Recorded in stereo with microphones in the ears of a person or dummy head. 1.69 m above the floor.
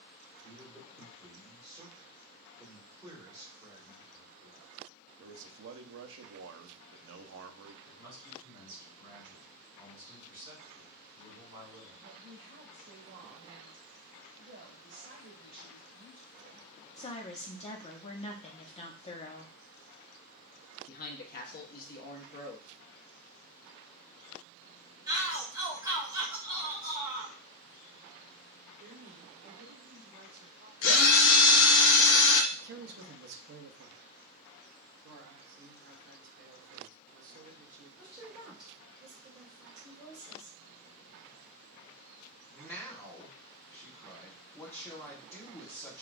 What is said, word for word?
We will go complete in the circle from the clearest fragment of blood. There is a flooding rush of water, but no harm or it must be commenced gradually, almost imperceptibly, little by little. But we had so long and, well, decidedly she was beautiful. Cyrus and Deborah were nothing if not thorough. Behind the castle is the orange grove. Terry's woman was clearly fine. Laura, seeing her friend's pale face, was so that she... What do you want? Whispered in frightened voices. Now, she cried, what shall I do with such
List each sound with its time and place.
0.4 s a man speaking: 15° right (ahead or behind), 1.4 m
5.2 s a man speaking: 70° right (ahead or behind), 0.6 m
7.8 s a man speaking: 25° right (ahead or behind), 3 m
12.0 s a woman speaking: 45° right (ahead or behind), 2.5 m
17.0 s a woman speaking: 35° left (ahead or behind), 0.6 m
20.9 s a man speaking: 50° left (ahead or behind), 1.1 m
25.1 s a shout: 20° right (ahead or behind), 0.8 m
28.8 s a woman speaking: 50° right (ahead or behind), 1.3 m
30.8 s a drill: 70° left (ahead or behind), 0.6 m
32.5 s a man speaking: 60° right (ahead or behind), 0.6 m
35.0 s a man speaking: 65° right (ahead or behind), 1.1 m
38.0 s a woman speaking: 20° right (ahead or behind), 2 m
42.5 s a man speaking: 10° left (ahead or behind), 1.3 m